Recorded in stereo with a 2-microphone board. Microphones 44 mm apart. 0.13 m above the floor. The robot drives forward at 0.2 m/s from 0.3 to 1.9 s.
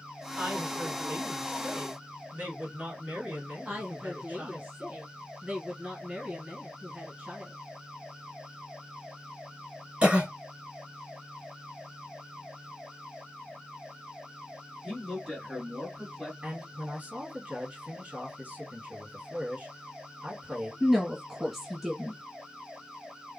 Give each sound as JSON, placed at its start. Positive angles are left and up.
{"t": 0.4, "sound": "a woman speaking", "side_deg": -30, "distance_m": 2.0}
{"t": 3.6, "sound": "a woman speaking", "side_deg": -30, "distance_m": 1.3}
{"t": 10.0, "sound": "a cough", "side_deg": -30, "distance_m": 1.3}
{"t": 14.8, "sound": "a man speaking", "side_deg": -20, "distance_m": 1.6}
{"t": 16.4, "sound": "a man speaking", "side_deg": -35, "distance_m": 1.9}
{"t": 20.8, "sound": "a woman speaking", "side_deg": -5, "distance_m": 1.4}